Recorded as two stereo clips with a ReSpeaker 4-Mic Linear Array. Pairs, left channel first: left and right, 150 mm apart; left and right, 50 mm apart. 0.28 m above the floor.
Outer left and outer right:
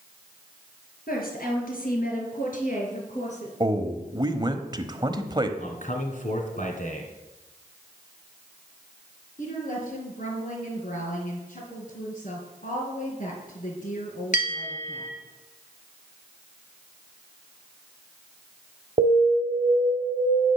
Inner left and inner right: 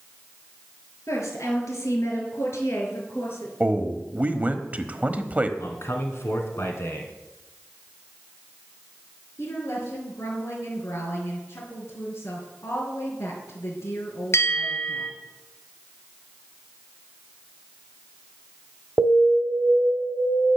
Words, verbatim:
First, I want to see Madame Courtier for courses. Oh, we went to twenty places. On coming forth by day. Peter left him grumbling and growling and chuckled to himself all the way back to the dear old briar path.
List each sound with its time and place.
1.1 s a woman speaking: 80° left, 5 m; by 3.5 s 50° left (ahead or behind), 4 m
3.6 s a man speaking: 30° right (ahead or behind), 1.1 m
5.6 s a man speaking: 60° left (ahead or behind), 2.5 m
9.4 s a woman speaking: 70° left (ahead or behind), 3.5 m
14.3 s a bell: 60° left (ahead or behind), 3 m
19.0 s an alarm: 50° right (ahead or behind), 1.3 m